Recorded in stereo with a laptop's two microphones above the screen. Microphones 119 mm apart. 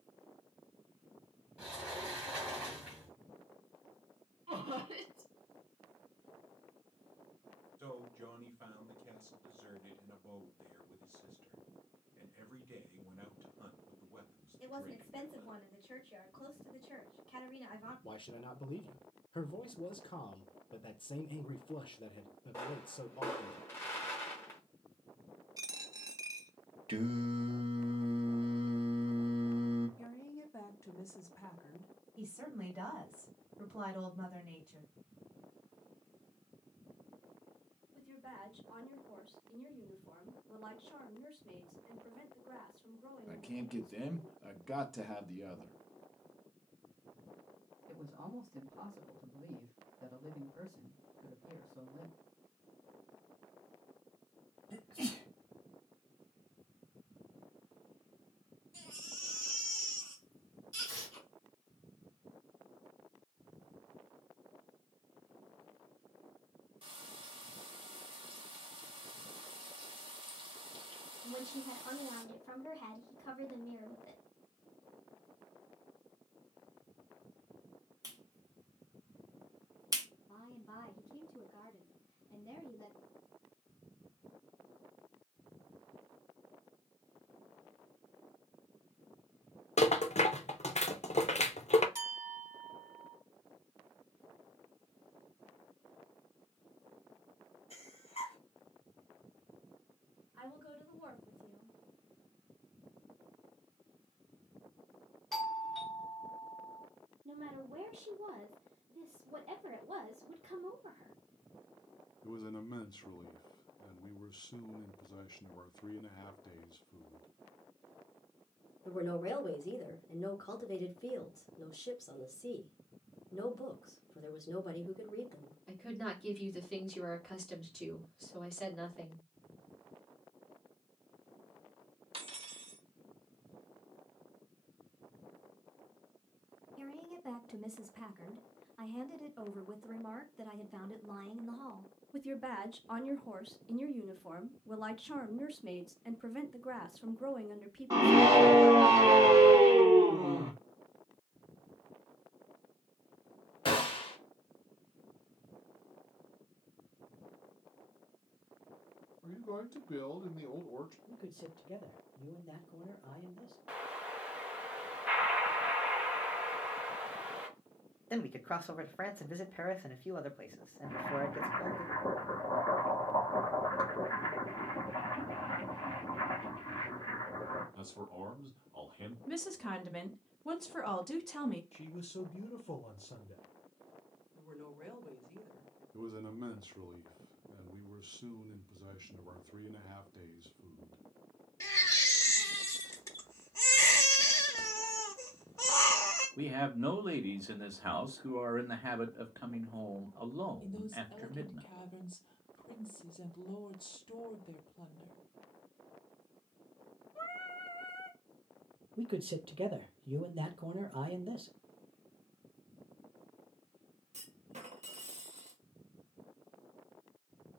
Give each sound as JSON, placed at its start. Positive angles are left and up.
{"t": 1.6, "sound": "a sliding door", "side_deg": -10, "distance_m": 2.0}
{"t": 4.5, "sound": "laughter", "side_deg": -50, "distance_m": 0.5}
{"t": 7.8, "sound": "a man speaking", "side_deg": -20, "distance_m": 1.4}
{"t": 14.6, "sound": "a woman speaking", "side_deg": 0, "distance_m": 2.0}
{"t": 18.1, "sound": "a man speaking", "side_deg": 45, "distance_m": 0.7}
{"t": 22.5, "sound": "a pop", "side_deg": 20, "distance_m": 1.3}
{"t": 25.6, "sound": "a dropped coin", "side_deg": -30, "distance_m": 0.5}
{"t": 26.9, "sound": "singing", "side_deg": -50, "distance_m": 0.9}
{"t": 30.0, "sound": "a woman speaking", "side_deg": 25, "distance_m": 0.7}
{"t": 32.2, "sound": "a woman speaking", "side_deg": -10, "distance_m": 2.0}
{"t": 37.9, "sound": "a woman speaking", "side_deg": 0, "distance_m": 1.9}
{"t": 43.3, "sound": "a man speaking", "side_deg": 0, "distance_m": 0.9}
{"t": 47.9, "sound": "a man speaking", "side_deg": -30, "distance_m": 1.4}
{"t": 54.7, "sound": "a sneeze", "side_deg": 5, "distance_m": 2.0}
{"t": 58.7, "sound": "a baby crying", "side_deg": 25, "distance_m": 1.9}
{"t": 60.8, "sound": "tearing paper", "side_deg": 30, "distance_m": 1.2}
{"t": 66.8, "sound": "frying", "side_deg": -45, "distance_m": 1.1}
{"t": 71.2, "sound": "a woman speaking", "side_deg": 30, "distance_m": 1.8}
{"t": 78.0, "sound": "a clap", "side_deg": -30, "distance_m": 0.9}
{"t": 80.3, "sound": "a woman speaking", "side_deg": 35, "distance_m": 1.6}
{"t": 89.8, "sound": "a rattle", "side_deg": 70, "distance_m": 0.6}
{"t": 92.0, "sound": "a clink", "side_deg": -25, "distance_m": 1.5}
{"t": 97.7, "sound": "breathing", "side_deg": 55, "distance_m": 1.0}
{"t": 100.3, "sound": "a woman speaking", "side_deg": -10, "distance_m": 1.5}
{"t": 105.3, "sound": "a doorbell", "side_deg": 0, "distance_m": 1.3}
{"t": 107.2, "sound": "a woman speaking", "side_deg": -55, "distance_m": 0.7}
{"t": 112.2, "sound": "a man speaking", "side_deg": 35, "distance_m": 0.5}
{"t": 118.8, "sound": "a woman speaking", "side_deg": 30, "distance_m": 0.9}
{"t": 125.7, "sound": "a woman speaking", "side_deg": 5, "distance_m": 1.7}
{"t": 132.1, "sound": "cutlery clinking", "side_deg": -50, "distance_m": 1.0}
{"t": 136.8, "sound": "a woman speaking", "side_deg": -5, "distance_m": 0.6}
{"t": 142.1, "sound": "a woman speaking", "side_deg": 0, "distance_m": 0.9}
{"t": 147.9, "sound": "a scream", "side_deg": -30, "distance_m": 1.1}
{"t": 153.7, "sound": "a gunshot", "side_deg": 45, "distance_m": 0.8}
{"t": 159.2, "sound": "a man speaking", "side_deg": 30, "distance_m": 1.3}
{"t": 161.1, "sound": "a man speaking", "side_deg": 35, "distance_m": 1.1}
{"t": 163.7, "sound": "an explosion", "side_deg": -10, "distance_m": 0.7}
{"t": 168.1, "sound": "a man speaking", "side_deg": 15, "distance_m": 0.9}
{"t": 170.8, "sound": "boiling", "side_deg": 35, "distance_m": 1.5}
{"t": 177.8, "sound": "a man speaking", "side_deg": -40, "distance_m": 1.2}
{"t": 179.3, "sound": "a woman speaking", "side_deg": 5, "distance_m": 0.8}
{"t": 181.7, "sound": "a man speaking", "side_deg": 65, "distance_m": 0.7}
{"t": 184.3, "sound": "a woman speaking", "side_deg": 5, "distance_m": 1.4}
{"t": 185.9, "sound": "a man speaking", "side_deg": -35, "distance_m": 0.7}
{"t": 191.6, "sound": "a baby crying", "side_deg": 25, "distance_m": 1.1}
{"t": 196.4, "sound": "a man speaking", "side_deg": -25, "distance_m": 1.0}
{"t": 200.6, "sound": "a woman speaking", "side_deg": 45, "distance_m": 0.7}
{"t": 207.2, "sound": "singing", "side_deg": 35, "distance_m": 0.9}
{"t": 209.0, "sound": "a man speaking", "side_deg": -50, "distance_m": 0.9}
{"t": 214.1, "sound": "a clunk", "side_deg": -75, "distance_m": 0.8}